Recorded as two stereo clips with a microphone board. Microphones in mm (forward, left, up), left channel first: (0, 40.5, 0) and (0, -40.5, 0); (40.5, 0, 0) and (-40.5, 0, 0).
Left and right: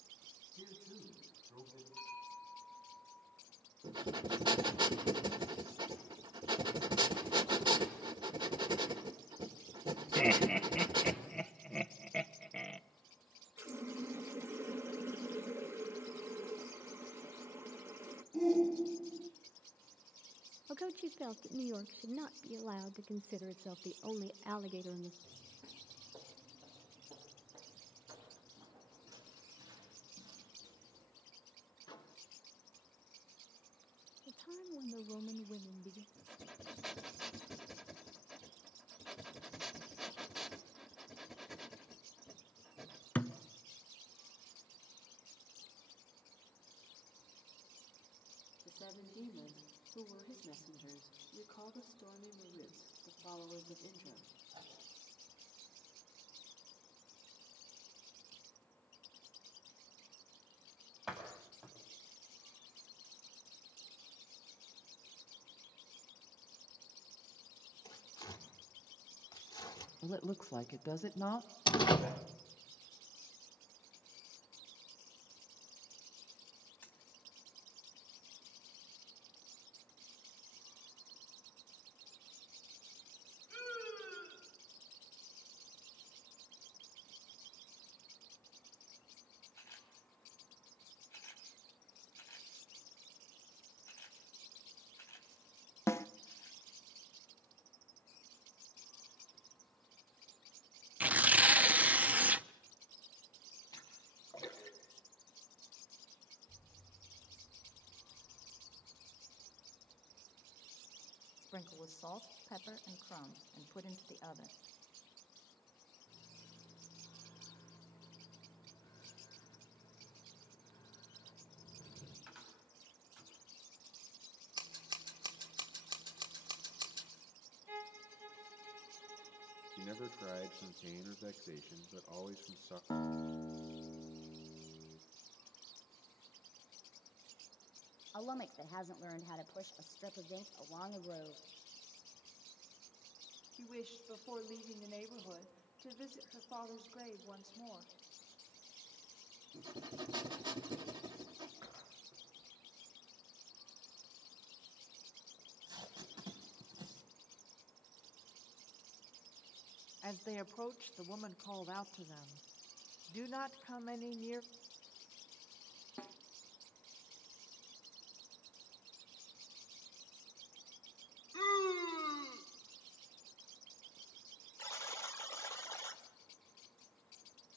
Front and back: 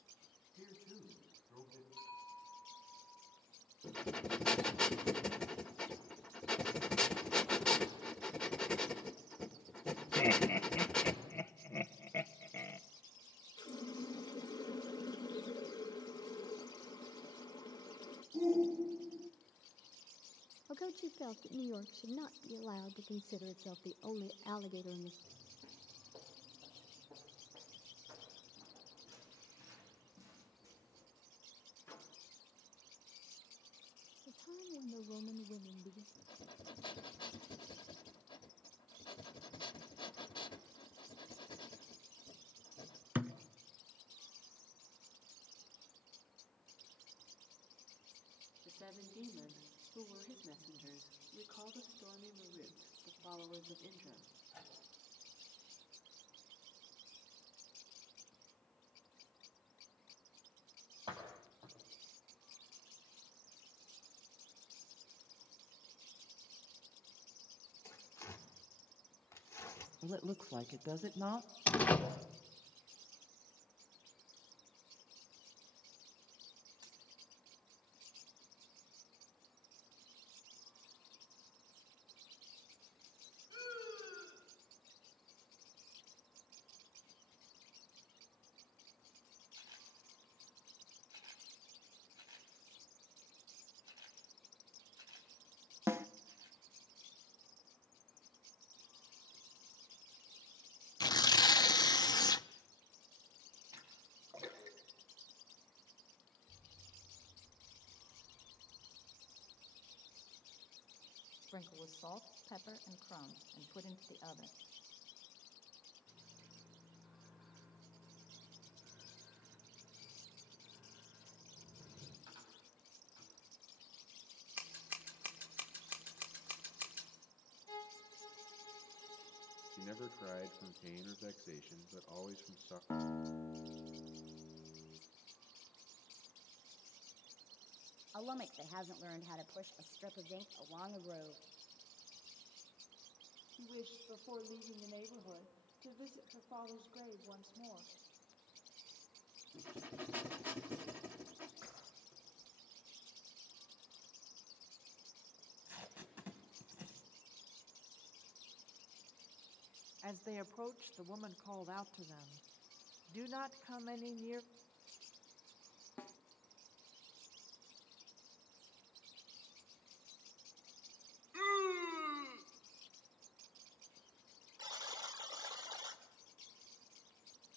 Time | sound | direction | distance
0.6 | a man speaking | 130° right | 6.5 m
1.9 | a bell | 165° left | 10 m
3.8 | breathing | 80° right | 1.6 m
10.2 | laughter | 15° left | 0.8 m
13.6 | a running tap | 35° right | 0.8 m
18.3 | a shout | straight behind | 0.8 m
20.7 | a woman speaking | 25° right | 0.5 m
25.2 | footsteps | 145° right | 4.5 m
31.9 | a microwave | 60° left | 1.6 m
34.3 | a woman speaking | 20° left | 0.6 m
36.1 | breathing | 5° right | 1.3 m
43.1 | a thud | 140° left | 1.1 m
48.6 | a woman speaking | 110° left | 2.5 m
54.5 | a microwave | 100° right | 5 m
61.1 | a door slam | 175° right | 6 m
67.8 | tearing paper | 60° left | 2.5 m
70.0 | a woman speaking | 130° left | 0.9 m
71.7 | a door slam | 70° left | 1.6 m
76.8 | a dropped coin | 155° left | 2 m
83.5 | a scream | 160° left | 9.5 m
89.5 | a camera shutter | 145° left | 3 m
95.9 | a snare drum | 135° left | 0.5 m
101.0 | tearing paper | 20° right | 0.6 m
103.7 | a splash | 135° left | 4 m
106.5 | an explosion | 100° right | 5.5 m
111.4 | a woman speaking | 40° left | 0.9 m
116.1 | a microwave | 120° left | 3.5 m
122.3 | a cupboard door | 175° right | 8 m
124.6 | scissors | 110° right | 3.5 m
127.7 | a violin | 30° right | 1.2 m
129.7 | a man speaking | 55° right | 0.9 m
132.9 | a guitar | 55° left | 0.5 m
138.1 | a woman speaking | 130° left | 0.6 m
143.6 | a woman speaking | 175° left | 1.9 m
149.5 | breathing | 115° right | 1.9 m
151.6 | a door slam | 135° right | 10 m
155.4 | tape being pulled | 115° right | 2.5 m
160.0 | a woman speaking | 140° left | 0.7 m
166.0 | a snare drum | 40° left | 0.5 m
171.3 | a scream | 115° left | 1.6 m
174.6 | a buzzer | 145° left | 1.7 m